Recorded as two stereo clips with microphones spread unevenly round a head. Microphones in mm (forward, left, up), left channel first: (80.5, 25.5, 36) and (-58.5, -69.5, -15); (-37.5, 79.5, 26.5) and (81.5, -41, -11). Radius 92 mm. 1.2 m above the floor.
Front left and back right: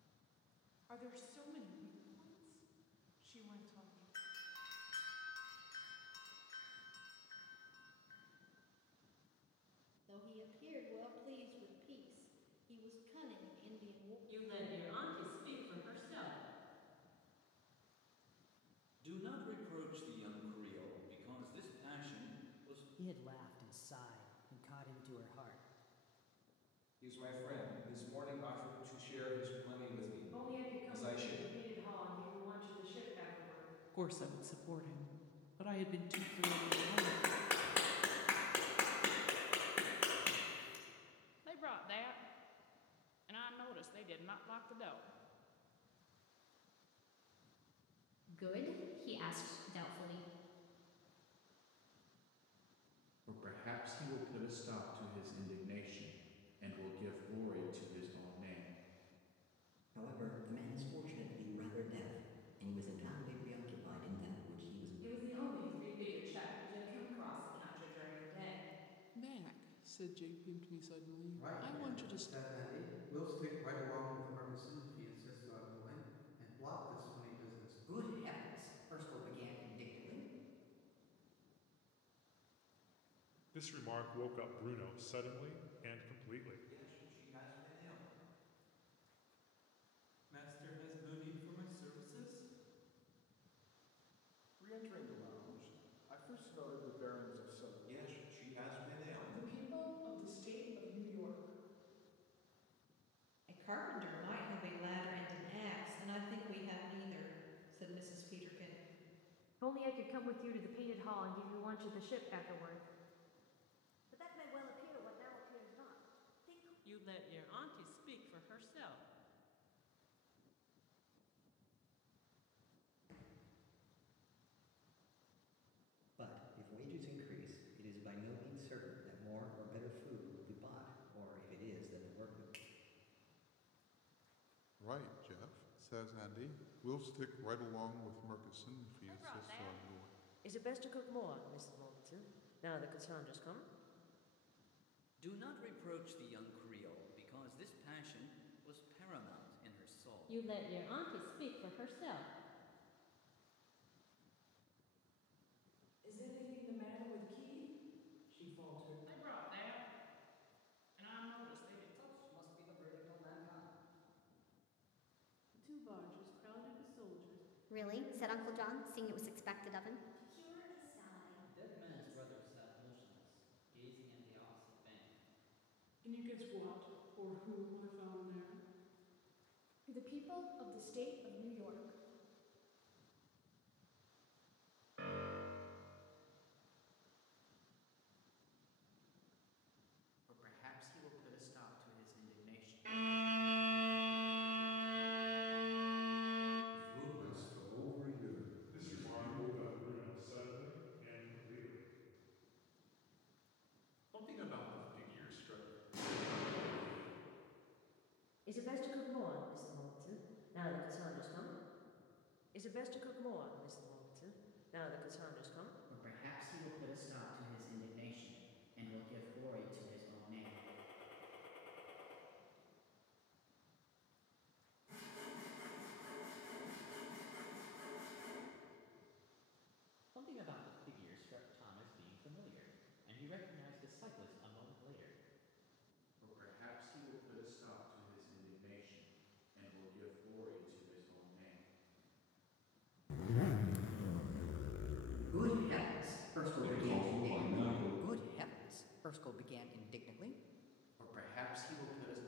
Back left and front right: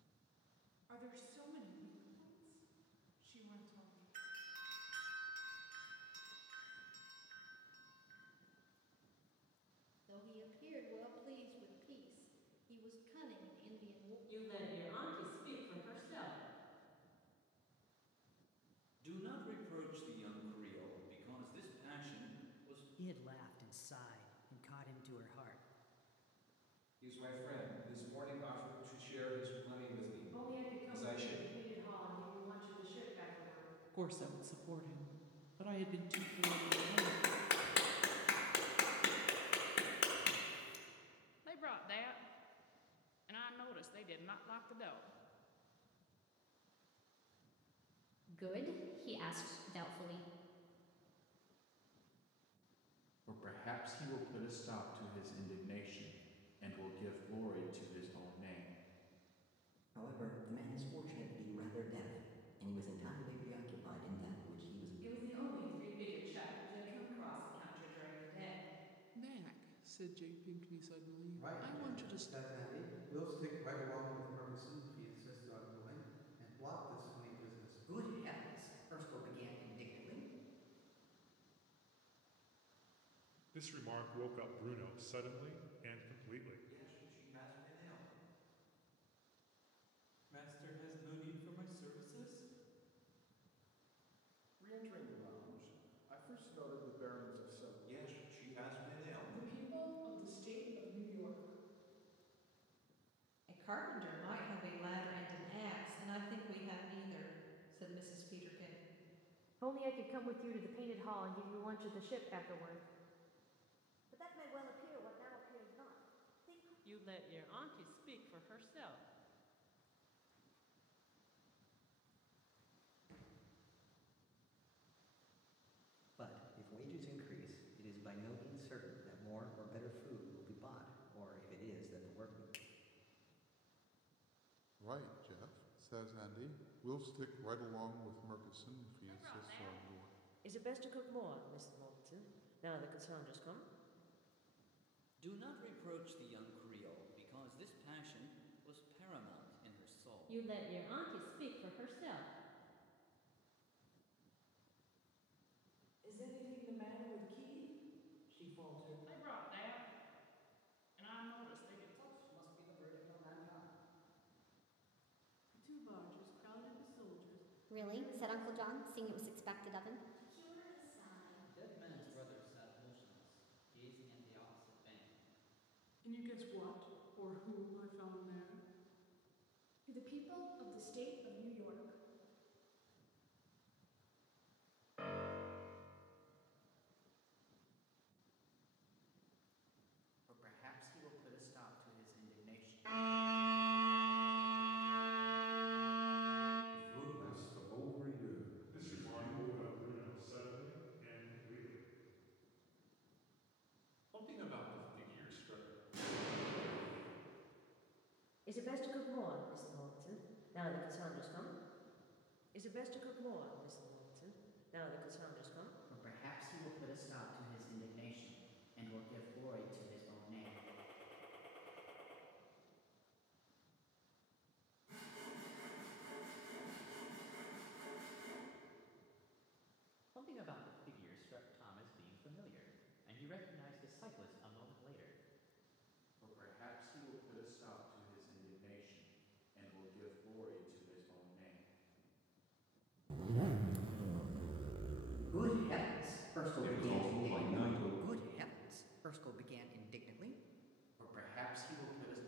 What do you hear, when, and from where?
0.9 s a woman speaking: 60° right, 2 m
4.1 s a doorbell: 45° right, 1.1 m
10.1 s a woman speaking: 95° right, 1.3 m
14.3 s a woman speaking: 150° right, 3.5 m
19.0 s a man speaking: 95° right, 1.9 m
23.0 s a man speaking: 105° left, 0.5 m
27.0 s a man speaking: 40° right, 3.5 m
30.3 s a woman speaking: 50° right, 3.5 m
33.9 s a woman speaking: 10° right, 0.7 m
36.1 s a clap: 115° left, 1.1 m
41.5 s a woman speaking: 95° left, 0.6 m
48.3 s a woman speaking: 35° left, 0.9 m
53.3 s a man speaking: 165° right, 0.9 m
60.0 s a man speaking: 110° right, 2 m
65.0 s a woman speaking: 80° right, 2.5 m
69.2 s a woman speaking: 30° right, 0.7 m
71.4 s a man speaking: straight ahead, 2.5 m
77.9 s a man speaking: 90° right, 3.5 m
83.5 s a man speaking: 20° right, 0.9 m
86.7 s a man speaking: 75° right, 4.5 m
90.3 s a man speaking: 65° left, 2.5 m
94.6 s a man speaking: 15° right, 1.8 m
97.9 s a man speaking: 100° right, 2 m
99.2 s a woman speaking: 10° right, 4.5 m
103.5 s a woman speaking: 105° right, 1.3 m
109.6 s a woman speaking: 30° left, 0.7 m
114.1 s a woman speaking: 20° left, 0.9 m
116.8 s a woman speaking: 30° left, 0.9 m
123.1 s a thud: 30° right, 4 m
126.2 s a man speaking: 130° right, 1.2 m
132.5 s a finger snap: 130° left, 0.7 m
134.8 s a man speaking: 20° right, 0.6 m
139.1 s a woman speaking: 70° right, 1.2 m
140.4 s a woman speaking: 15° right, 0.7 m
145.2 s a man speaking: 5° right, 1.0 m
150.3 s a woman speaking: 35° right, 0.6 m
156.0 s a woman speaking: 35° left, 3 m
159.1 s a woman speaking: 165° right, 2.0 m
161.9 s a man speaking: 5° right, 3 m
165.5 s a woman speaking: 125° left, 1.0 m
167.7 s a woman speaking: 5° right, 0.8 m
170.2 s a woman speaking: 15° right, 4.5 m
171.4 s a man speaking: 175° right, 1.3 m
176.0 s a woman speaking: 170° left, 1.1 m
179.9 s a woman speaking: 70° right, 1.8 m
185.0 s a piano: 130° right, 1.4 m
190.3 s a man speaking: 30° left, 1.8 m
192.8 s a violin: 125° right, 0.6 m
196.7 s a man speaking: 140° right, 2.5 m
198.7 s a man speaking: 80° right, 3.5 m
204.1 s a man speaking: 15° left, 3.5 m
205.8 s an explosion: 25° right, 3 m
208.5 s a woman speaking: 60° left, 1.5 m
212.5 s a woman speaking: 5° right, 1.1 m
215.9 s a man speaking: 170° right, 1.2 m
220.4 s a gunshot: 40° left, 2.5 m
224.9 s sawing: 65° right, 4.5 m
230.2 s a man speaking: 125° right, 0.7 m
236.2 s a man speaking: 145° right, 1.8 m
243.1 s a zipper: 15° left, 0.6 m
245.3 s a man speaking: 145° right, 2.0 m
246.6 s a man speaking: 160° left, 1.3 m
248.0 s a man speaking: 35° right, 0.6 m
251.0 s a man speaking: 10° right, 2.5 m